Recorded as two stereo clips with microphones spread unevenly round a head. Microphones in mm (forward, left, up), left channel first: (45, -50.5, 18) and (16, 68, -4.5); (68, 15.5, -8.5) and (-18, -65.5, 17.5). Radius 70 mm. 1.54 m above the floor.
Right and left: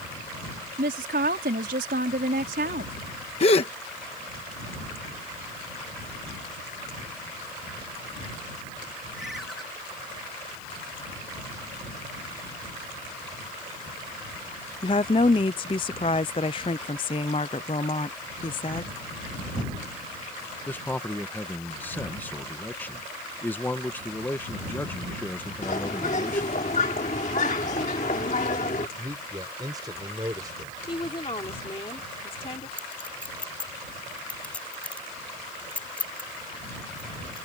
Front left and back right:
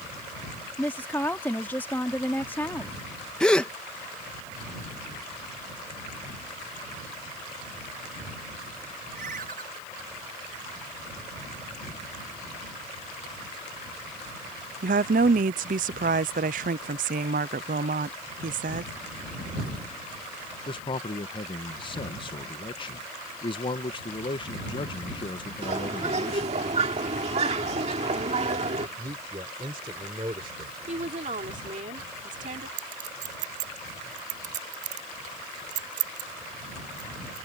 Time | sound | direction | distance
0.8 | a woman speaking | 125° left | ?
3.4 | a gasp | 40° right | ?
9.2 | a ringtone | 165° right | ?
14.8 | a woman speaking | 135° right | ?
20.7 | a man speaking | straight ahead | ?
25.6 | a bird | 115° right | ?
29.0 | a man speaking | 170° left | ?
30.9 | a woman speaking | 130° right | ?
32.8 | a clink | 155° right | ?